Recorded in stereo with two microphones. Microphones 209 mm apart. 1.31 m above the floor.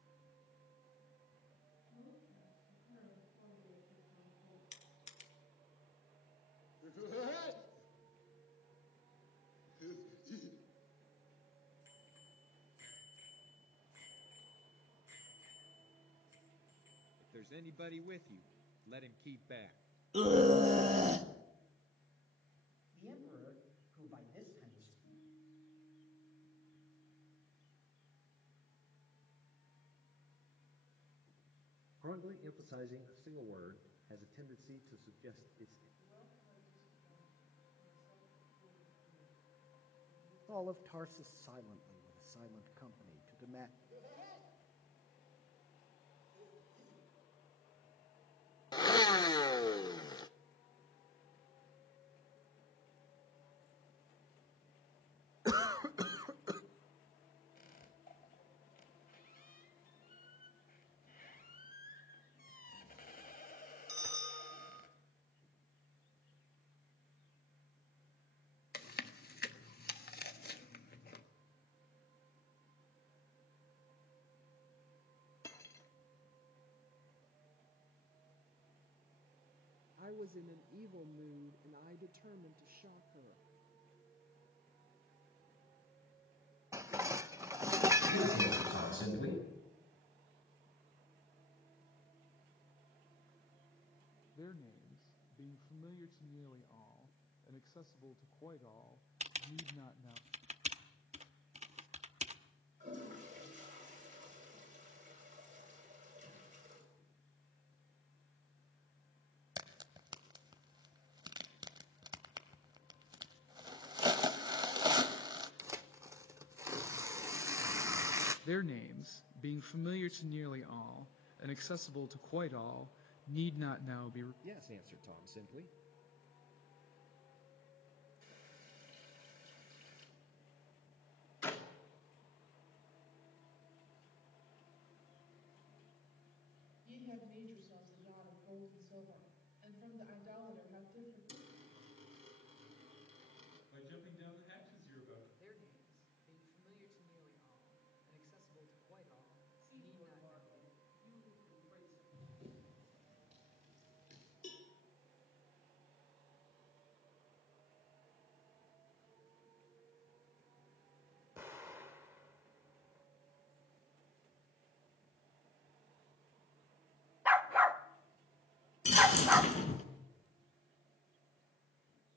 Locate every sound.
1.9 s a woman speaking: 60° left (ahead or behind), 9.5 m
4.7 s crushing: 35° left (ahead or behind), 2.5 m
6.8 s laughter: 75° left (ahead or behind), 2.5 m
11.8 s a bicycle bell: 10° right (ahead or behind), 10 m
17.2 s a man speaking: 55° right (ahead or behind), 0.5 m
20.1 s a scream: 35° right (ahead or behind), 2.0 m
22.9 s a man speaking: 10° right (ahead or behind), 7 m
25.0 s a guitar: 75° left (ahead or behind), 6.5 m
32.0 s a man speaking: 60° right (ahead or behind), 1.3 m
36.0 s a woman speaking: 15° left (ahead or behind), 9.5 m
40.5 s a man speaking: 10° right (ahead or behind), 1.1 m
43.8 s laughter: 35° right (ahead or behind), 8 m
48.7 s a blender: 20° left (ahead or behind), 0.7 m
55.5 s a cough: 15° right (ahead or behind), 0.6 m
57.5 s a squeak: 45° left (ahead or behind), 2.5 m
63.9 s a bell: 15° right (ahead or behind), 1.6 m
68.7 s chewing: 50° left (ahead or behind), 1.4 m
75.4 s cutlery clinking: 15° left (ahead or behind), 1.3 m
80.0 s a woman speaking: 45° right (ahead or behind), 0.5 m
86.7 s dishes clattering: 15° right (ahead or behind), 0.6 m
88.1 s a man speaking: 80° left, 8 m
94.3 s a man speaking: 20° left (ahead or behind), 0.8 m
99.2 s typing on a keyboard: 35° right (ahead or behind), 1.0 m
102.8 s a toilet flushing: 40° right (ahead or behind), 6 m
109.6 s a crack: 20° right (ahead or behind), 1.1 m
115.6 s tearing paper: 15° right (ahead or behind), 0.8 m
118.5 s a man speaking: 80° left, 0.6 m
124.4 s a man speaking: 45° right (ahead or behind), 0.6 m
128.2 s a running tap: 45° right (ahead or behind), 4.5 m
131.4 s a clap: 10° left (ahead or behind), 2.5 m
136.8 s a woman speaking: 40° right (ahead or behind), 7 m
141.3 s a dropped coin: 30° right (ahead or behind), 4 m
143.7 s a man speaking: 60° left (ahead or behind), 9.5 m
145.4 s a man speaking: centre (ahead or behind), 5.5 m
149.6 s a woman speaking: 10° right (ahead or behind), 7.5 m
152.1 s running footsteps: 30° right (ahead or behind), 6 m; by 154.3 s 40° right (ahead or behind), 8 m
154.4 s a cowbell: 40° left (ahead or behind), 4 m
161.4 s an explosion: 10° right (ahead or behind), 2 m
167.2 s a dog barking: 10° right (ahead or behind), 0.7 m
168.8 s a dropped coin: 35° left (ahead or behind), 2.5 m